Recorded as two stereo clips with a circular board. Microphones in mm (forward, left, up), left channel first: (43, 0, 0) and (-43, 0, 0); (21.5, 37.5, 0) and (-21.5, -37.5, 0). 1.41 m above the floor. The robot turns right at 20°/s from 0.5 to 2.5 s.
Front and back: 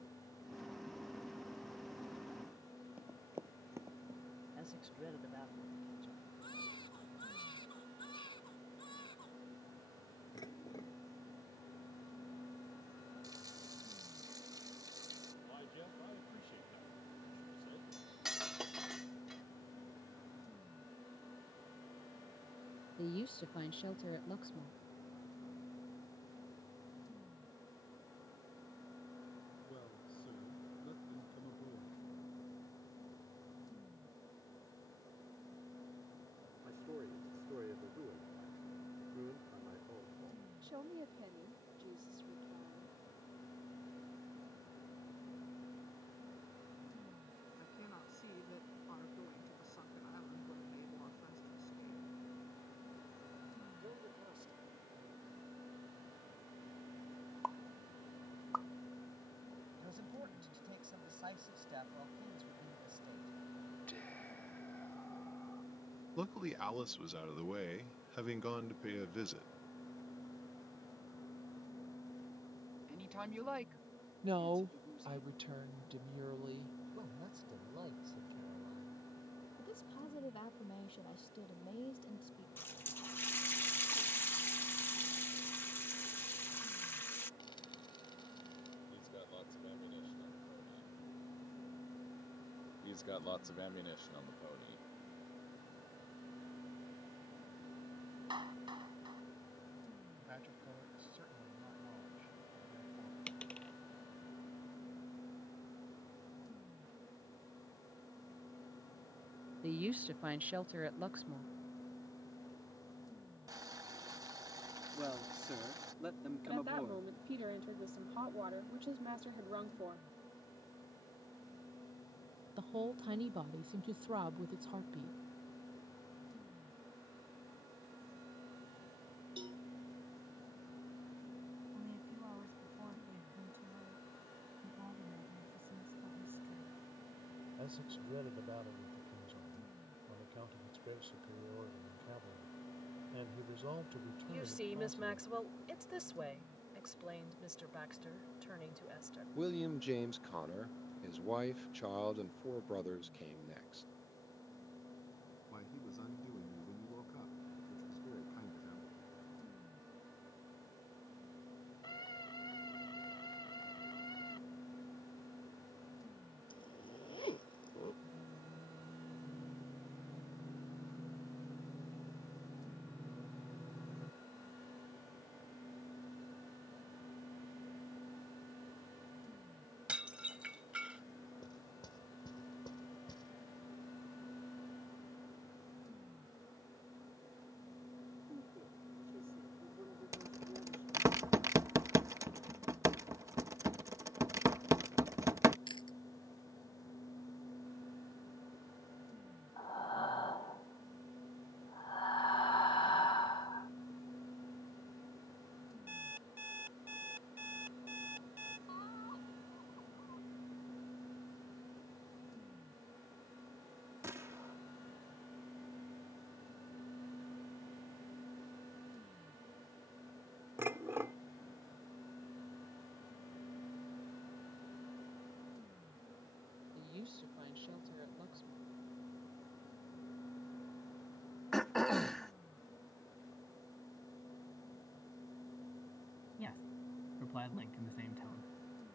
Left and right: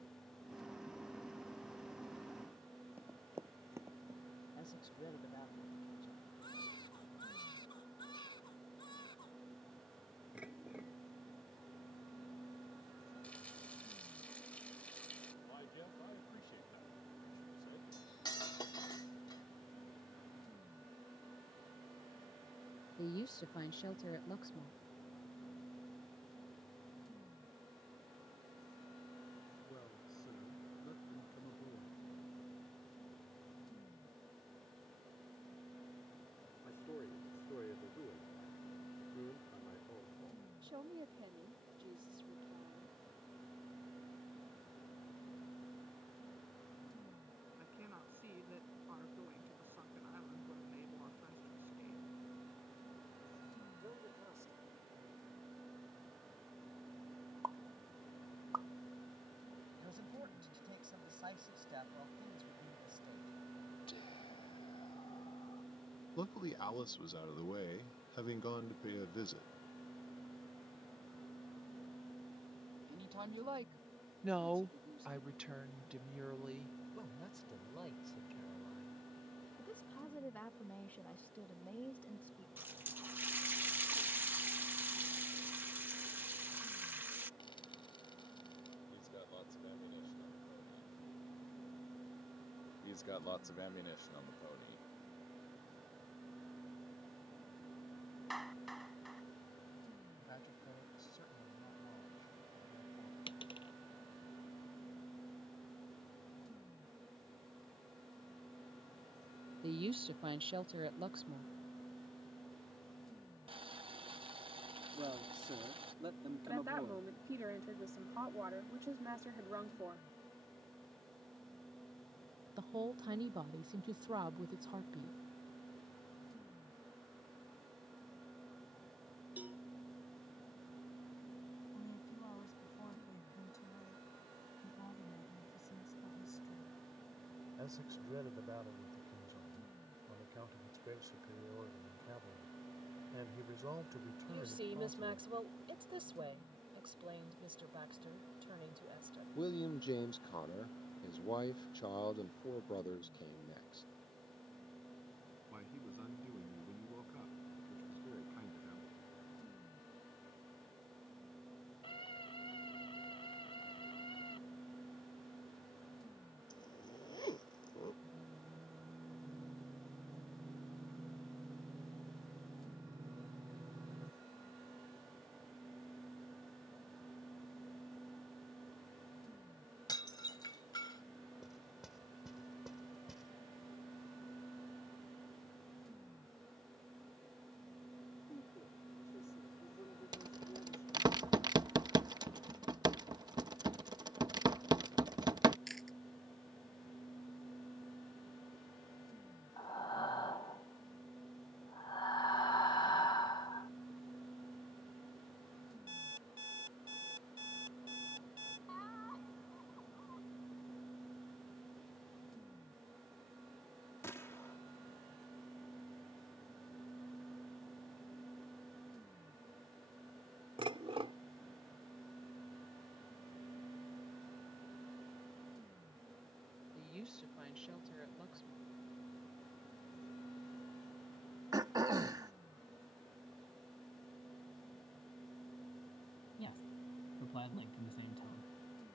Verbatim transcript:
Essex read it about it. Why, Jeff, I appreciate that. That's what I said. They used to find shelter at Luxmore. Well, sir, let them come aboard. My story is the story of a ruined life, ruined by my own fault. Show me a penny, Jesus replied. I cannot see that our going to the sunken island would enable our friends to escape. Go to the castle. It was important to take some decisive step while things were in this state. Luckily, Alice was out of the way, having gone to pay a visit. Anytime you like. No, I returned demurely. Well, that's delightful, Caroline. With this positive affirmation, I stood amazed and speechless. He's got lots of ammunition on the pony. He's got lots of ammunition on the pony. Magic bullet is certainly not knowledge. They used to find shelter at Luxmore. Well, sir, let them come aboard. But at that moment, Peter entered with some hot water, which his master had rung for. The whole tiny body seemed to throb with its heartbeat. Only a few hours before he had come to life, and all the magnificence of his strength. Essex dreaded a battle with the King's Army, on account of its great superiority in cavalry, and he resolved to return. You see, Miss Maxwell, it's this way, explained Mister Baxter, turning to Esther. William James Connor, his wife, child, and four brothers came next. Why, he was undoing you when you woke up, which was very kind of him. To find shelter at Luxmore. Yes, replied Link in the same tone.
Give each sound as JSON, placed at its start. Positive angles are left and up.
{"t": 3.0, "sound": "running footsteps", "azimuth_deg": -140}
{"t": 4.6, "sound": "a man speaking", "azimuth_deg": 100}
{"t": 6.4, "sound": "a baby crying", "azimuth_deg": 25}
{"t": 10.3, "sound": "dishes clattering", "azimuth_deg": -45}
{"t": 13.2, "sound": "a running tap", "azimuth_deg": 135}
{"t": 15.4, "sound": "a man speaking", "azimuth_deg": 20}
{"t": 17.9, "sound": "cutlery clinking", "azimuth_deg": 95}
{"t": 23.0, "sound": "a woman speaking", "azimuth_deg": 20}
{"t": 29.6, "sound": "a man speaking", "azimuth_deg": 10}
{"t": 36.6, "sound": "a man speaking", "azimuth_deg": 120}
{"t": 40.6, "sound": "a woman speaking", "azimuth_deg": -145}
{"t": 47.5, "sound": "a woman speaking", "azimuth_deg": -55}
{"t": 53.8, "sound": "a man speaking", "azimuth_deg": 180}
{"t": 57.4, "sound": "a pop", "azimuth_deg": -95}
{"t": 59.8, "sound": "a man speaking", "azimuth_deg": -150}
{"t": 63.9, "sound": "whispering", "azimuth_deg": 70}
{"t": 66.2, "sound": "a man speaking", "azimuth_deg": 95}
{"t": 72.9, "sound": "a woman speaking", "azimuth_deg": -100}
{"t": 74.2, "sound": "a woman speaking", "azimuth_deg": 160}
{"t": 77.0, "sound": "a man speaking", "azimuth_deg": 145}
{"t": 79.6, "sound": "a woman speaking", "azimuth_deg": -15}
{"t": 82.6, "sound": "a running tap", "azimuth_deg": -60}
{"t": 87.4, "sound": "frying", "azimuth_deg": 30}
{"t": 88.9, "sound": "a man speaking", "azimuth_deg": 20}
{"t": 92.8, "sound": "a man speaking", "azimuth_deg": 20}
{"t": 98.3, "sound": "a clap", "azimuth_deg": 150}
{"t": 100.2, "sound": "a man speaking", "azimuth_deg": 105}
{"t": 103.3, "sound": "a dropped coin", "azimuth_deg": 75}
{"t": 109.6, "sound": "a woman speaking", "azimuth_deg": -110}
{"t": 113.5, "sound": "boiling", "azimuth_deg": -135}
{"t": 114.9, "sound": "a man speaking", "azimuth_deg": -100}
{"t": 116.5, "sound": "a woman speaking", "azimuth_deg": -175}
{"t": 122.6, "sound": "a woman speaking", "azimuth_deg": -160}
{"t": 129.4, "sound": "a cowbell", "azimuth_deg": 170}
{"t": 131.7, "sound": "a woman speaking", "azimuth_deg": 115}
{"t": 137.6, "sound": "a man speaking", "azimuth_deg": -170}
{"t": 144.3, "sound": "a woman speaking", "azimuth_deg": -100}
{"t": 149.3, "sound": "a man speaking", "azimuth_deg": 90}
{"t": 155.5, "sound": "a man speaking", "azimuth_deg": -50}
{"t": 161.8, "sound": "a scream", "azimuth_deg": 40}
{"t": 166.5, "sound": "a zipper", "azimuth_deg": 20}
{"t": 168.0, "sound": "singing", "azimuth_deg": -70}
{"t": 179.9, "sound": "dishes clattering", "azimuth_deg": 100}
{"t": 181.4, "sound": "knocking", "azimuth_deg": -35}
{"t": 188.3, "sound": "a woman speaking", "azimuth_deg": 115}
{"t": 190.1, "sound": "a rattle", "azimuth_deg": -135}
{"t": 195.7, "sound": "chewing", "azimuth_deg": -30}
{"t": 199.6, "sound": "breathing", "azimuth_deg": 25}
{"t": 205.9, "sound": "an alarm clock", "azimuth_deg": -115}
{"t": 208.7, "sound": "laughter", "azimuth_deg": -20}
{"t": 214.0, "sound": "a gunshot", "azimuth_deg": 120}
{"t": 220.6, "sound": "dishes clattering", "azimuth_deg": -120}
{"t": 226.7, "sound": "a woman speaking", "azimuth_deg": 155}
{"t": 231.5, "sound": "throat clearing", "azimuth_deg": -85}
{"t": 236.4, "sound": "a woman speaking", "azimuth_deg": 70}